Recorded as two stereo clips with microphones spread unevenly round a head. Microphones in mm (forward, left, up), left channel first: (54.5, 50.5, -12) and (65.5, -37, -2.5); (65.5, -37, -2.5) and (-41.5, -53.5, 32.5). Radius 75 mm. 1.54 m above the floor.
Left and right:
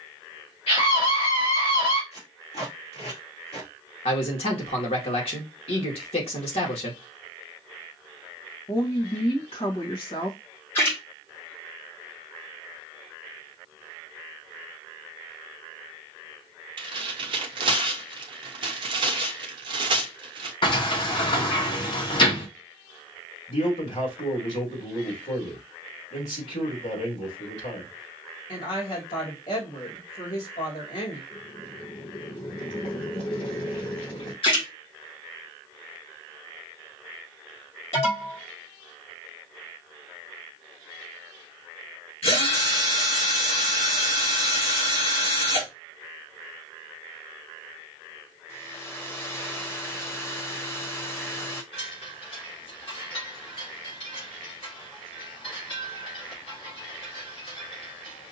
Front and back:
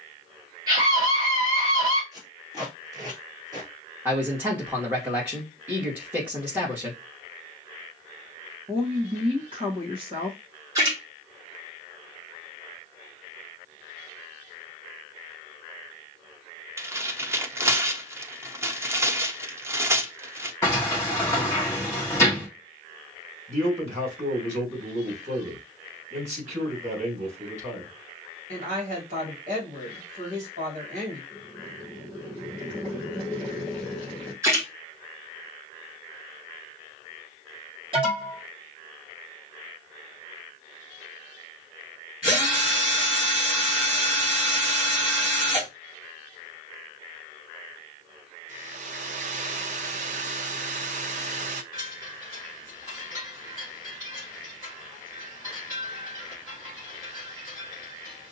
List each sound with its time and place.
0.7 s a scream: 125° left, 1.8 m
2.1 s tape being pulled: 125° left, 3 m
4.0 s a man speaking: 115° left, 2 m
8.7 s a woman speaking: 135° left, 1.3 m
10.8 s a splash: 170° left, 1.4 m
16.8 s tearing paper: 115° right, 0.7 m
20.6 s a sliding door: 90° left, 1.3 m
23.5 s a man speaking: 140° left, 3 m
28.5 s a woman speaking: 145° left, 2.5 m
31.3 s boiling: 135° left, 4 m
34.4 s a splash: 130° left, 1.4 m
37.9 s an alarm: 130° left, 2 m
42.2 s a drill: 110° left, 3.5 m
48.5 s a hair dryer: 175° left, 0.6 m
51.7 s a chime: 130° left, 3.5 m